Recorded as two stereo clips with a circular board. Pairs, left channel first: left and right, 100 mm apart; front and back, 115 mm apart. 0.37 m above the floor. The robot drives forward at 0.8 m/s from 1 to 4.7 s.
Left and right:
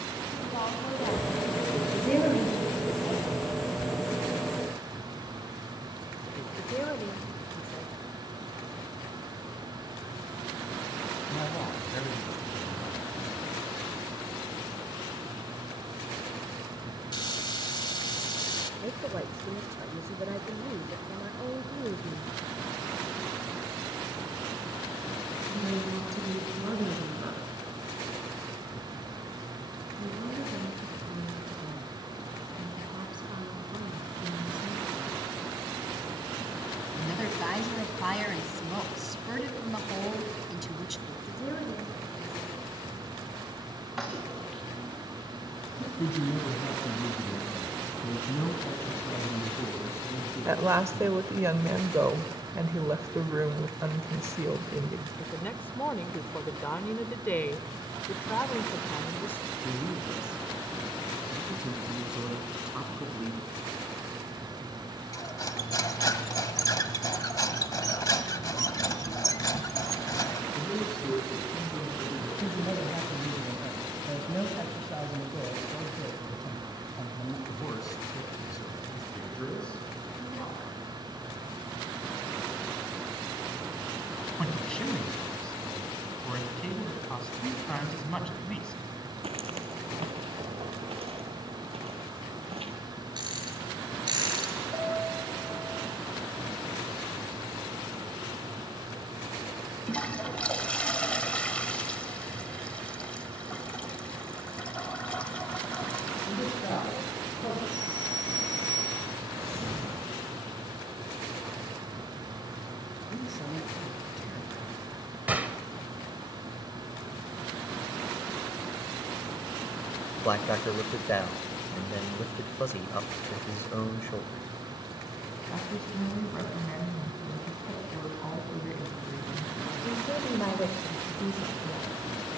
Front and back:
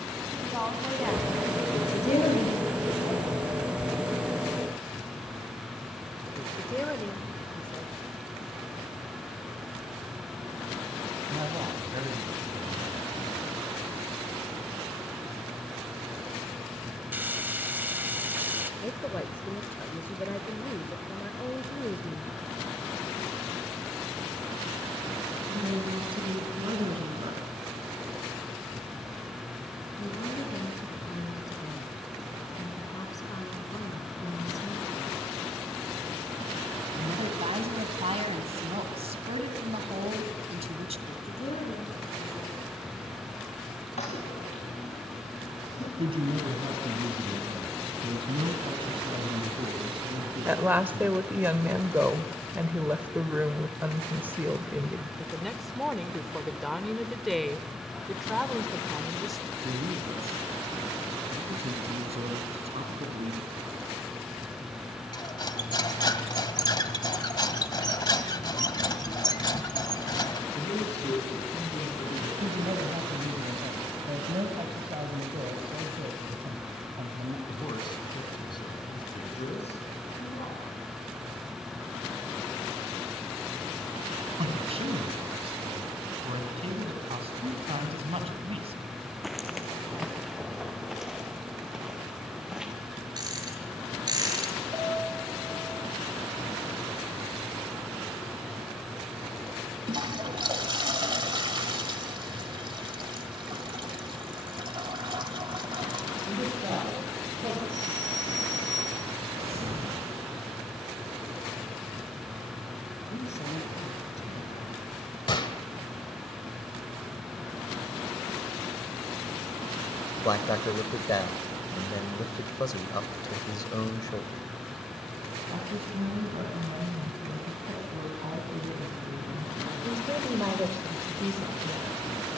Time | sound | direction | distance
0.3 | a woman speaking | 90° left | 3.5 m
1.7 | a woman speaking | 10° left | 9.5 m
6.4 | a woman speaking | 60° left | 1.2 m
11.3 | a man speaking | 135° left | 3 m
17.1 | frying | 110° left | 1.4 m
18.8 | a woman speaking | 55° right | 1.1 m
25.5 | a woman speaking | 145° right | 4 m
30.0 | a woman speaking | 55° right | 5 m
37.0 | a woman speaking | straight behind | 2.5 m
41.1 | a woman speaking | 30° left | 6 m
44.0 | a toilet flushing | 5° right | 6.5 m
46.0 | a man speaking | 150° left | 2.5 m
50.5 | a woman speaking | 120° right | 1.0 m
55.2 | a woman speaking | 90° left | 0.9 m
59.6 | a man speaking | 170° right | 3.5 m
65.1 | cutlery clinking | 45° left | 1.5 m
70.5 | a man speaking | straight ahead | 5.5 m
72.4 | a man speaking | 175° left | 2 m
77.5 | a man speaking | 40° left | 3.5 m
79.1 | a man speaking | 10° left | 5 m
84.4 | a man speaking | 170° left | 3 m
89.2 | footsteps | 90° right | 1.5 m
93.2 | a rattle | 130° right | 7 m
94.7 | a piano | 125° right | 6 m
99.9 | a toilet flushing | 165° left | 1.6 m
106.2 | a man speaking | 135° left | 8.5 m
107.7 | a doorbell | 50° right | 9 m
109.3 | a whoosh | 155° right | 7.5 m
113.1 | a man speaking | straight ahead | 5.5 m
115.3 | a gunshot | 20° right | 1.5 m
120.2 | a man speaking | 35° left | 1.2 m
125.5 | a woman speaking | 170° left | 3.5 m
129.8 | a woman speaking | 135° left | 1.7 m